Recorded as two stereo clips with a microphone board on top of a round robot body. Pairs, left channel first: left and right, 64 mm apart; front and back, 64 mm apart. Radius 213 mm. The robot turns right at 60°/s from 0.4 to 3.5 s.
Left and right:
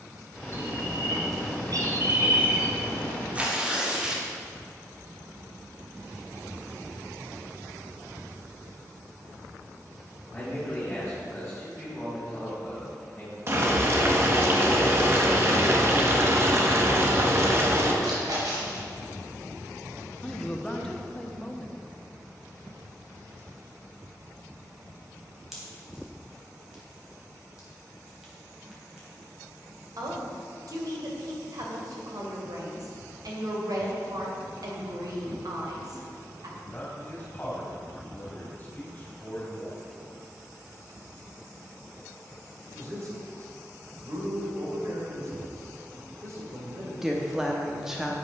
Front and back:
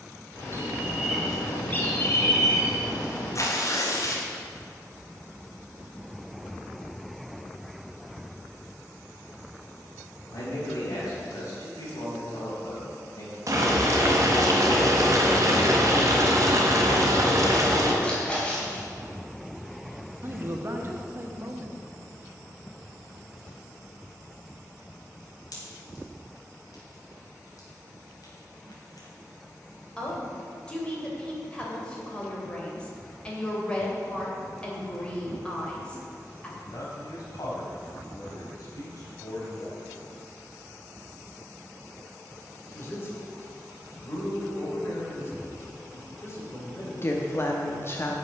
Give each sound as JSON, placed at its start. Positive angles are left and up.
{"t": 0.5, "sound": "a bird", "azimuth_deg": -140, "distance_m": 2.5}
{"t": 3.4, "sound": "tearing paper", "azimuth_deg": -25, "distance_m": 2.0}
{"t": 10.3, "sound": "a man speaking", "azimuth_deg": 10, "distance_m": 3.0}
{"t": 13.5, "sound": "boiling", "azimuth_deg": -140, "distance_m": 1.5}
{"t": 18.0, "sound": "a splash", "azimuth_deg": -75, "distance_m": 3.0}
{"t": 20.2, "sound": "a man speaking", "azimuth_deg": 165, "distance_m": 1.6}
{"t": 25.5, "sound": "a pop", "azimuth_deg": -5, "distance_m": 3.5}
{"t": 30.0, "sound": "a woman speaking", "azimuth_deg": -75, "distance_m": 2.5}
{"t": 36.6, "sound": "a man speaking", "azimuth_deg": 25, "distance_m": 3.5}
{"t": 42.7, "sound": "a man speaking", "azimuth_deg": -50, "distance_m": 3.0}
{"t": 47.0, "sound": "a woman speaking", "azimuth_deg": -10, "distance_m": 1.3}